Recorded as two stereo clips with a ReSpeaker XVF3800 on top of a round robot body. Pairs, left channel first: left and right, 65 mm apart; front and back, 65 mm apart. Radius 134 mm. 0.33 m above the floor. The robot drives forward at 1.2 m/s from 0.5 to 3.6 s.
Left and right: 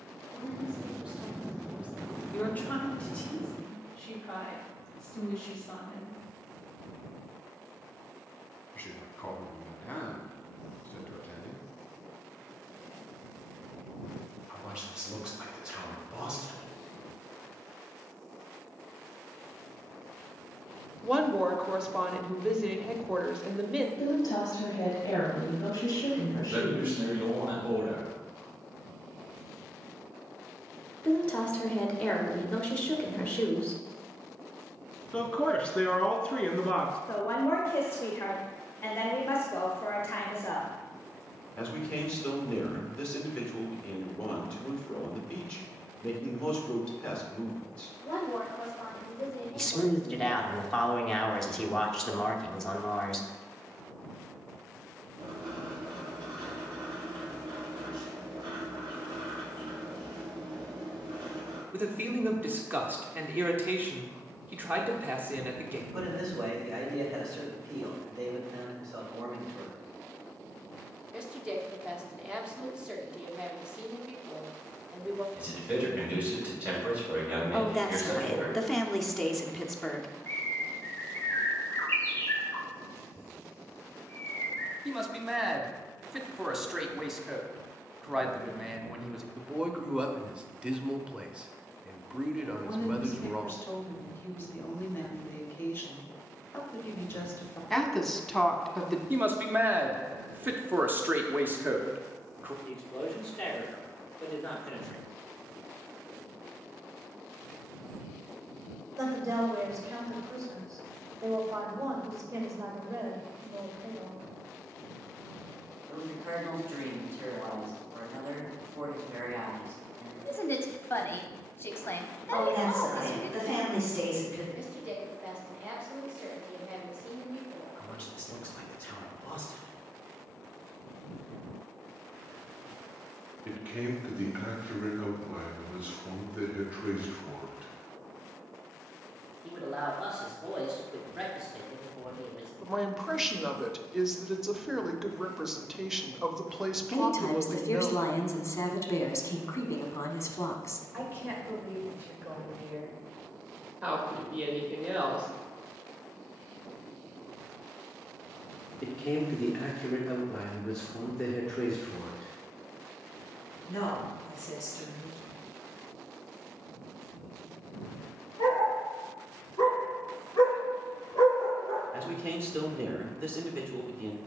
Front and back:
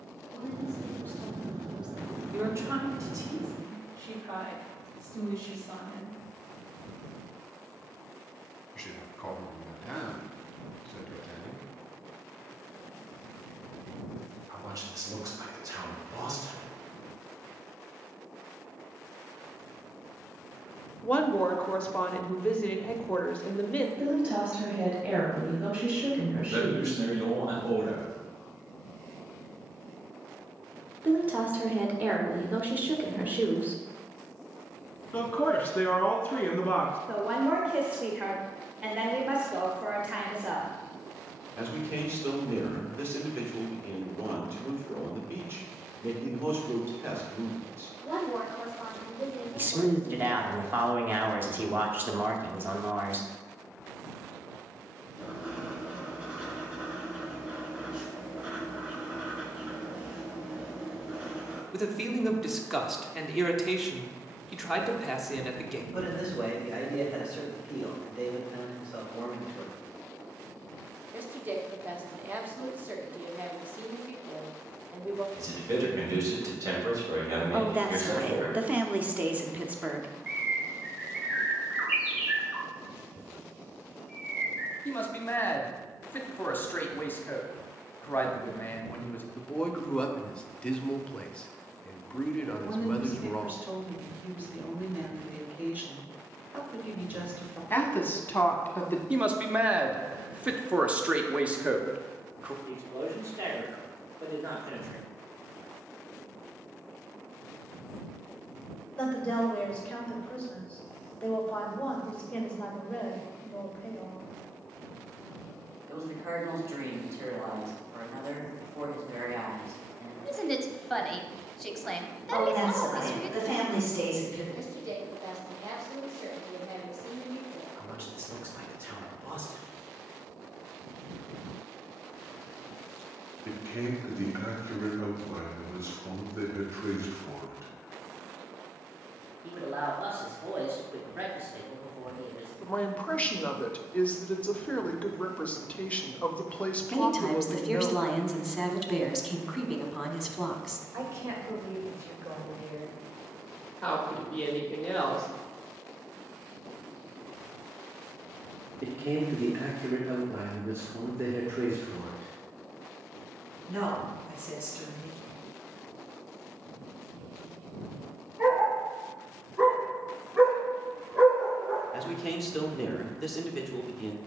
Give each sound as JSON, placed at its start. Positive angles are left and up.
{"t": 0.2, "sound": "a woman speaking", "azimuth_deg": -15, "distance_m": 1.8}
{"t": 2.3, "sound": "a woman speaking", "azimuth_deg": 140, "distance_m": 1.2}
{"t": 8.7, "sound": "a man speaking", "azimuth_deg": 85, "distance_m": 1.3}
{"t": 14.5, "sound": "a man speaking", "azimuth_deg": -165, "distance_m": 2.0}
{"t": 21.0, "sound": "a woman speaking", "azimuth_deg": -30, "distance_m": 1.0}
{"t": 24.0, "sound": "a woman speaking", "azimuth_deg": 115, "distance_m": 2.5}
{"t": 26.5, "sound": "a man speaking", "azimuth_deg": -150, "distance_m": 1.9}
{"t": 31.0, "sound": "a woman speaking", "azimuth_deg": 145, "distance_m": 1.4}
{"t": 35.1, "sound": "a man speaking", "azimuth_deg": 30, "distance_m": 1.2}
{"t": 37.1, "sound": "a woman speaking", "azimuth_deg": 120, "distance_m": 1.0}
{"t": 41.6, "sound": "a man speaking", "azimuth_deg": 160, "distance_m": 1.9}
{"t": 48.0, "sound": "a woman speaking", "azimuth_deg": 115, "distance_m": 3.0}
{"t": 49.5, "sound": "a man speaking", "azimuth_deg": 165, "distance_m": 1.1}
{"t": 55.2, "sound": "writing", "azimuth_deg": -105, "distance_m": 1.4}
{"t": 61.7, "sound": "a man speaking", "azimuth_deg": -95, "distance_m": 1.2}
{"t": 65.9, "sound": "a man speaking", "azimuth_deg": -110, "distance_m": 2.5}
{"t": 71.1, "sound": "a woman speaking", "azimuth_deg": -155, "distance_m": 1.3}
{"t": 75.3, "sound": "a man speaking", "azimuth_deg": -155, "distance_m": 2.5}
{"t": 77.5, "sound": "a woman speaking", "azimuth_deg": 175, "distance_m": 0.8}
{"t": 80.3, "sound": "a bird", "azimuth_deg": 120, "distance_m": 1.7}
{"t": 84.8, "sound": "a man speaking", "azimuth_deg": -15, "distance_m": 1.2}
{"t": 89.3, "sound": "a man speaking", "azimuth_deg": -40, "distance_m": 0.9}
{"t": 92.5, "sound": "a woman speaking", "azimuth_deg": 130, "distance_m": 1.6}
{"t": 97.7, "sound": "a woman speaking", "azimuth_deg": 5, "distance_m": 1.0}
{"t": 99.1, "sound": "a man speaking", "azimuth_deg": -125, "distance_m": 0.9}
{"t": 102.6, "sound": "a man speaking", "azimuth_deg": 165, "distance_m": 1.6}
{"t": 109.0, "sound": "a woman speaking", "azimuth_deg": -70, "distance_m": 1.9}
{"t": 115.9, "sound": "a man speaking", "azimuth_deg": -140, "distance_m": 1.9}
{"t": 120.2, "sound": "a woman speaking", "azimuth_deg": 85, "distance_m": 1.0}
{"t": 122.3, "sound": "a woman speaking", "azimuth_deg": -140, "distance_m": 3.0}
{"t": 124.5, "sound": "a woman speaking", "azimuth_deg": -155, "distance_m": 2.5}
{"t": 127.8, "sound": "a man speaking", "azimuth_deg": 150, "distance_m": 2.0}
{"t": 133.4, "sound": "a man speaking", "azimuth_deg": -155, "distance_m": 1.7}
{"t": 139.4, "sound": "a man speaking", "azimuth_deg": -160, "distance_m": 1.4}
{"t": 142.6, "sound": "a woman speaking", "azimuth_deg": -15, "distance_m": 0.8}
{"t": 146.9, "sound": "a woman speaking", "azimuth_deg": 95, "distance_m": 1.1}
{"t": 150.9, "sound": "a woman speaking", "azimuth_deg": -140, "distance_m": 1.7}
{"t": 153.8, "sound": "a woman speaking", "azimuth_deg": -65, "distance_m": 1.3}
{"t": 158.8, "sound": "a man speaking", "azimuth_deg": 165, "distance_m": 1.2}
{"t": 163.7, "sound": "a woman speaking", "azimuth_deg": 125, "distance_m": 3.0}
{"t": 168.4, "sound": "a dog barking", "azimuth_deg": 120, "distance_m": 2.5}
{"t": 171.9, "sound": "a man speaking", "azimuth_deg": -90, "distance_m": 1.5}